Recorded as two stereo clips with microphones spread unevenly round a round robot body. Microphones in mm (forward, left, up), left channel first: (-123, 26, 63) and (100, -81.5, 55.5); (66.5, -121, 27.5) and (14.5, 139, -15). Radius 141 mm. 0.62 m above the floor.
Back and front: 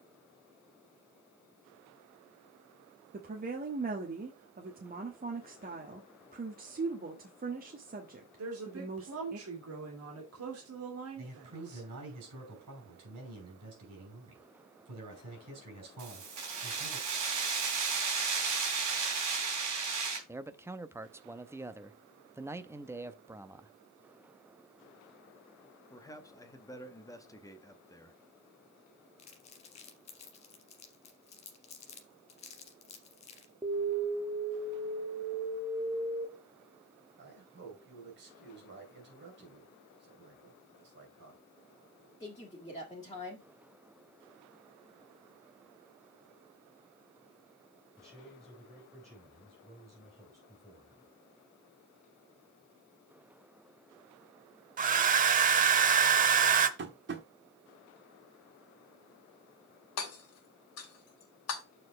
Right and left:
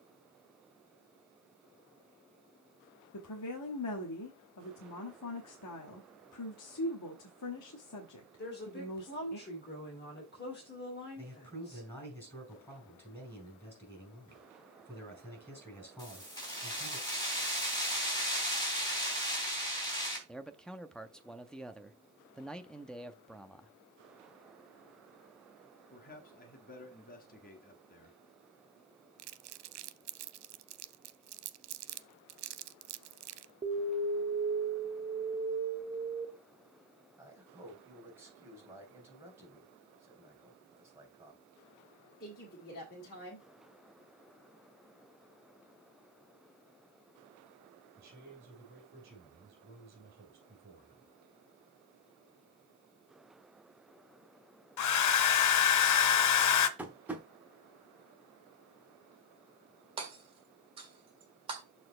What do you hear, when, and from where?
3.1 s a woman speaking: 70° right, 1.1 m
8.4 s a woman speaking: 25° right, 2.5 m
11.2 s a man speaking: 5° left, 5 m
16.0 s keys jangling: 5° right, 3 m
20.3 s a man speaking: 30° left, 0.5 m
25.9 s a man speaking: 135° right, 1.0 m
29.2 s crumpling: 95° left, 0.6 m
33.6 s an alarm: 45° left, 0.9 m
37.2 s a man speaking: 20° left, 3.5 m
42.2 s a woman speaking: 130° right, 1.7 m
48.0 s a man speaking: 50° left, 3.5 m
54.8 s a hair dryer: 85° right, 0.6 m
56.8 s tapping: 20° left, 1.1 m
60.0 s hammering: 170° left, 1.7 m